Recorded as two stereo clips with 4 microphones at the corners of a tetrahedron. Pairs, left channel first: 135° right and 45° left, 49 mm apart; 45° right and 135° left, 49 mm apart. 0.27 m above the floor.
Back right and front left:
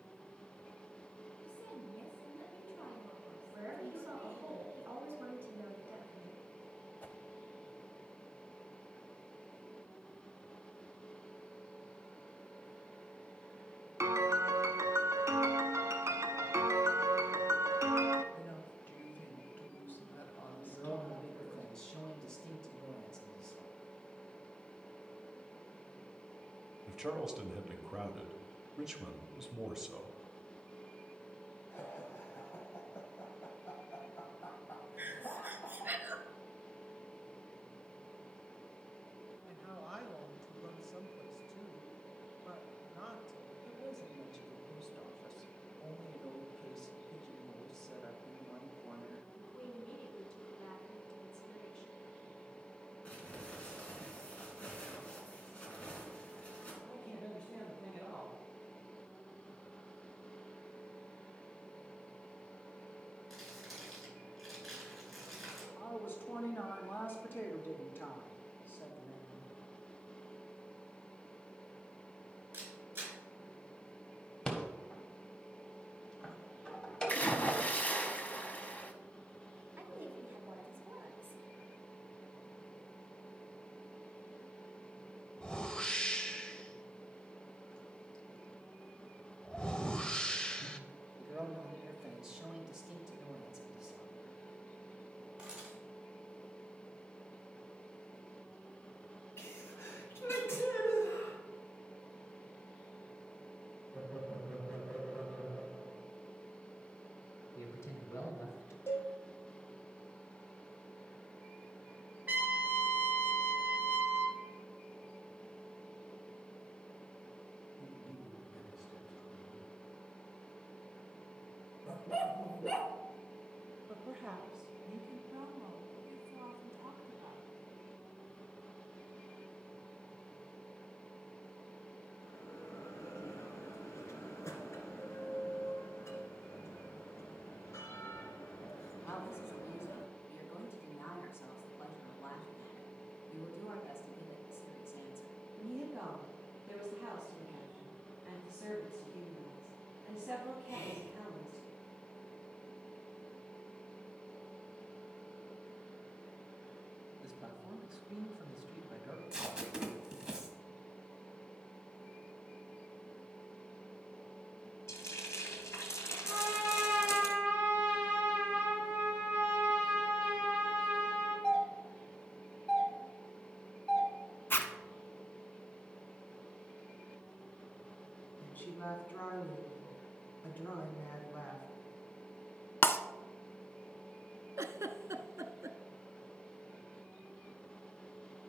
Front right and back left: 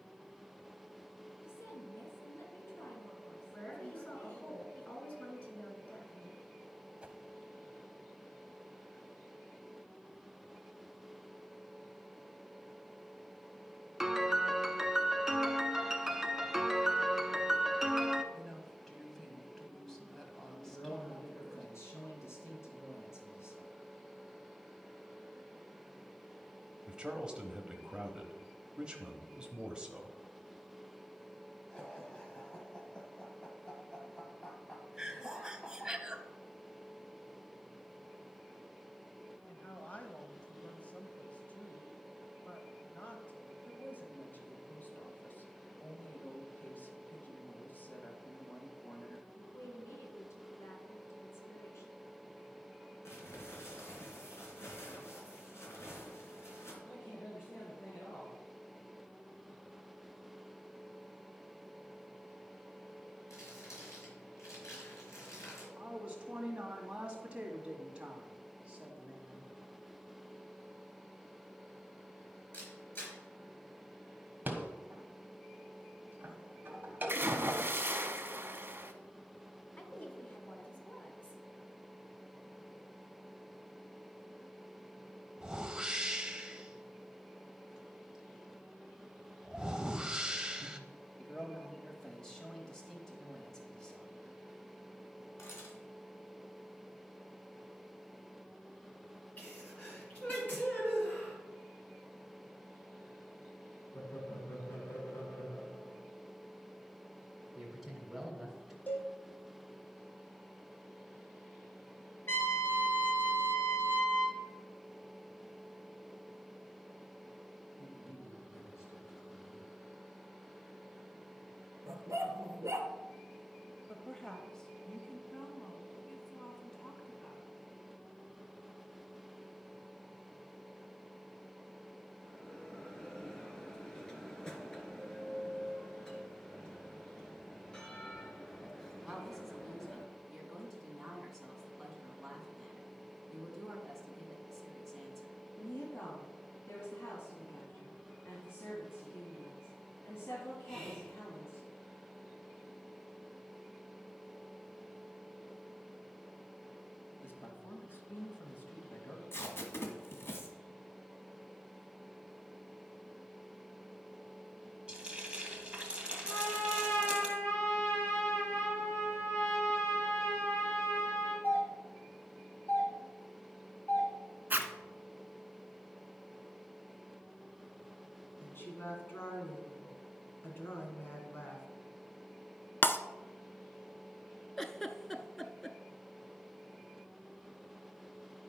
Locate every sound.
1.4 s a woman speaking: 75° right, 3 m
3.5 s a woman speaking: 5° left, 3 m
7.0 s a whoosh: 170° right, 0.8 m
14.0 s a piano: 50° left, 0.6 m
18.3 s a woman speaking: 125° right, 1.8 m
20.6 s a man speaking: 60° right, 3 m
26.9 s a man speaking: 105° left, 1.0 m
31.7 s laughter: 115° right, 1.2 m
35.0 s breathing: 65° left, 0.8 m
39.5 s a woman speaking: 50° right, 1.0 m
43.6 s a woman speaking: 55° right, 1.7 m
49.4 s a woman speaking: 60° right, 2.5 m
53.0 s crumpling: 70° right, 3 m
56.8 s a man speaking: 55° right, 3 m
63.3 s crumpling: 45° right, 5 m
65.8 s a woman speaking: 165° right, 2 m
72.5 s a camera shutter: straight ahead, 4.5 m
74.5 s a rattle: 160° left, 1.5 m
77.1 s a splash: 170° left, 1.1 m
79.8 s a woman speaking: 10° left, 1.8 m
85.4 s a whoosh: straight behind, 0.8 m
91.2 s a man speaking: 5° left, 1.0 m
95.4 s a camera shutter: 25° right, 3.5 m
99.4 s a sneeze: 100° right, 2.5 m
103.9 s laughter: 60° right, 2.5 m
107.5 s a man speaking: 135° right, 3 m
108.9 s a cowbell: 100° right, 3 m
112.3 s a trumpet: 5° right, 1.8 m
117.8 s a man speaking: 40° right, 3.5 m
121.9 s a dog barking: 150° left, 1.3 m
123.9 s a woman speaking: 5° left, 0.9 m
125.3 s a woman speaking: 20° left, 1.9 m
132.2 s a bell: 125° right, 1.7 m
139.0 s a woman speaking: 130° right, 2.5 m
145.6 s a woman speaking: 25° right, 2.5 m
150.7 s whispering: 125° right, 3 m
157.2 s a man speaking: 25° right, 1.5 m
159.3 s tape being pulled: 25° right, 1.5 m
164.9 s frying: 155° right, 2.5 m
166.3 s a trumpet: 10° right, 4 m
171.4 s a doorbell: 60° right, 2.5 m
174.5 s a zipper: 175° right, 1.0 m
178.4 s a woman speaking: 80° right, 2 m
182.8 s breaking glass: 90° right, 0.6 m
184.6 s a giggle: 35° left, 0.6 m